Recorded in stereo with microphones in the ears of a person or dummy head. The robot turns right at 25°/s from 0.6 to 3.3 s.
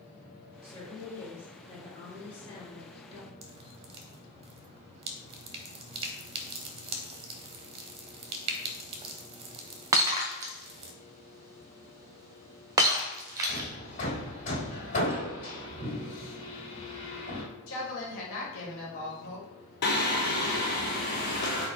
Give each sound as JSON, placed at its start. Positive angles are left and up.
{"t": 0.6, "sound": "a woman speaking", "azimuth_deg": -35, "distance_m": 1.7}
{"t": 3.4, "sound": "dripping", "side_deg": -35, "distance_m": 0.6}
{"t": 9.9, "sound": "breaking glass", "side_deg": -20, "distance_m": 0.6}
{"t": 13.5, "sound": "hammering", "side_deg": 45, "distance_m": 2.0}
{"t": 17.7, "sound": "a woman speaking", "side_deg": 55, "distance_m": 1.2}
{"t": 19.8, "sound": "singing", "side_deg": 50, "distance_m": 0.6}